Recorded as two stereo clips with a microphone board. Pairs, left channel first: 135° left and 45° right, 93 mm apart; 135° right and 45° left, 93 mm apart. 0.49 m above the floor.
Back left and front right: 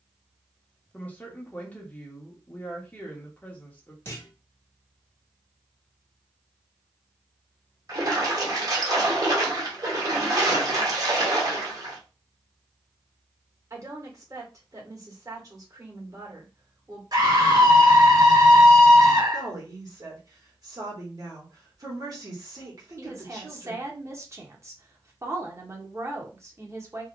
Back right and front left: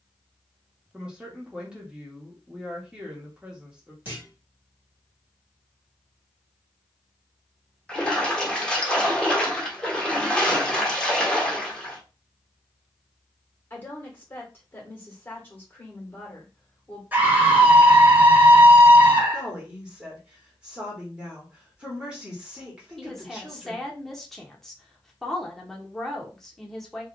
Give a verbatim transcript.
From a certain point of view, we are here in the presence of I don't expect that Missus Satchel's cream and butter will... Golly, he said, sobbing now. For mercy's sake, think he of the children. He has had sad mischance, fallen among rogues in his way.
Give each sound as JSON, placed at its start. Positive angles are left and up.
{"t": 0.9, "sound": "a woman speaking", "azimuth_deg": 105, "distance_m": 1.1}
{"t": 4.0, "sound": "a clunk", "azimuth_deg": 95, "distance_m": 1.5}
{"t": 7.9, "sound": "a splash", "azimuth_deg": -60, "distance_m": 1.0}
{"t": 13.7, "sound": "a woman speaking", "azimuth_deg": -80, "distance_m": 1.7}
{"t": 17.1, "sound": "a scream", "azimuth_deg": -25, "distance_m": 1.1}
{"t": 19.3, "sound": "a woman speaking", "azimuth_deg": -30, "distance_m": 1.7}
{"t": 23.0, "sound": "a woman speaking", "azimuth_deg": -55, "distance_m": 0.7}